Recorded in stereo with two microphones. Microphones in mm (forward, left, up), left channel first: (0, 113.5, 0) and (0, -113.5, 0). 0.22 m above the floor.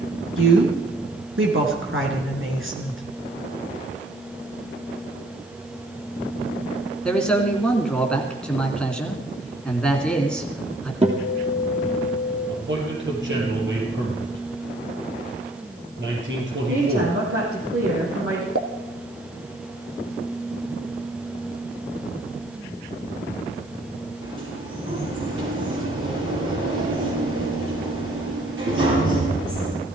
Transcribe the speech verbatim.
You? We both cried in amazement. There is only one drawback to my pleasure, and that is... I... Appointment of General made permanent. nineteen twenty-four. Meantime, I've got to clear for my...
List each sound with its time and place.
0.4 s a woman speaking: 65° right (ahead or behind), 3.5 m
7.0 s a man speaking: 5° left (ahead or behind), 2.5 m
11.0 s a guitar: 25° right (ahead or behind), 3 m
12.5 s a man speaking: 55° right (ahead or behind), 4.5 m
16.7 s a woman speaking: 80° right, 7.5 m
18.6 s a pop: 65° right (ahead or behind), 0.9 m
24.2 s a sliding door: 65° right (ahead or behind), 5.5 m